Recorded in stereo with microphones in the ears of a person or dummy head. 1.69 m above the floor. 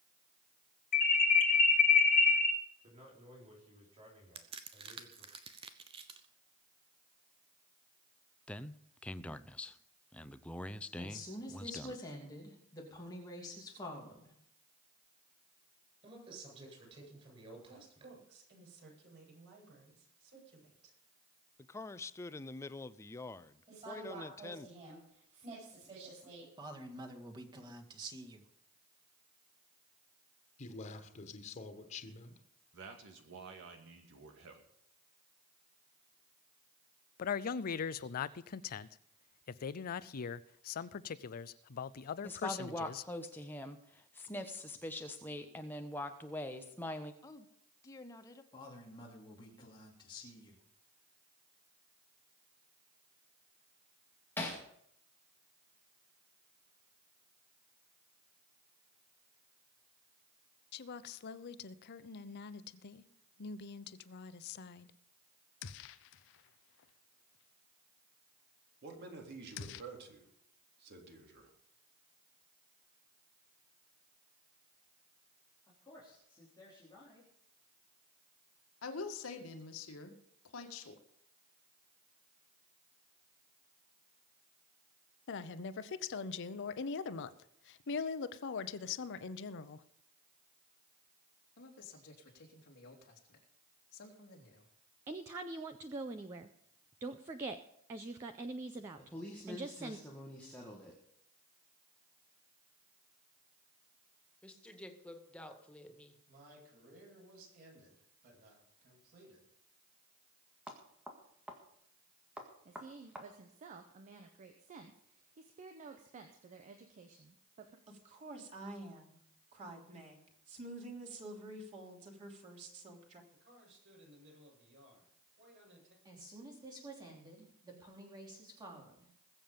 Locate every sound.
0.9 s an alarm: 55° left (ahead or behind), 1.8 m
2.8 s a man speaking: 35° right (ahead or behind), 3.5 m
4.3 s a crack: 30° right (ahead or behind), 0.7 m
8.5 s a man speaking: 5° left (ahead or behind), 0.6 m
11.0 s a woman speaking: 20° left (ahead or behind), 3 m
16.0 s a man speaking: 35° right (ahead or behind), 8.5 m
17.6 s a woman speaking: 70° right (ahead or behind), 8 m
21.6 s a man speaking: 15° left (ahead or behind), 0.5 m
23.7 s a woman speaking: 40° right (ahead or behind), 8.5 m
26.6 s a man speaking: 25° right (ahead or behind), 1.9 m
30.6 s a man speaking: 40° left (ahead or behind), 1.5 m
32.7 s a man speaking: 70° right (ahead or behind), 2.5 m
37.2 s a man speaking: 50° left (ahead or behind), 0.5 m
42.2 s a woman speaking: 10° left (ahead or behind), 1.3 m
47.2 s a woman speaking: 20° left (ahead or behind), 1.4 m
48.5 s a man speaking: 25° left (ahead or behind), 2.5 m
54.4 s hammering: 10° left (ahead or behind), 2 m
60.7 s a woman speaking: 65° left (ahead or behind), 0.9 m
65.6 s a gunshot: 75° left (ahead or behind), 0.6 m
68.8 s a man speaking: 65° right (ahead or behind), 3.5 m
75.7 s a man speaking: 20° left (ahead or behind), 3.5 m
78.8 s a woman speaking: 85° left, 1.8 m
85.3 s a woman speaking: 75° left (ahead or behind), 0.8 m
91.6 s a man speaking: 55° left (ahead or behind), 3 m
95.1 s a woman speaking: 15° right (ahead or behind), 0.5 m
99.0 s a man speaking: 10° left (ahead or behind), 1.7 m
104.4 s a woman speaking: 5° left (ahead or behind), 1.8 m
106.3 s a man speaking: 55° right (ahead or behind), 8 m
110.7 s knocking: 5° right (ahead or behind), 1.9 m
112.7 s a woman speaking: 40° right (ahead or behind), 1.0 m
117.9 s a woman speaking: 40° right (ahead or behind), 3 m
123.3 s a man speaking: 70° right (ahead or behind), 9 m
126.0 s a woman speaking: 20° right (ahead or behind), 3.5 m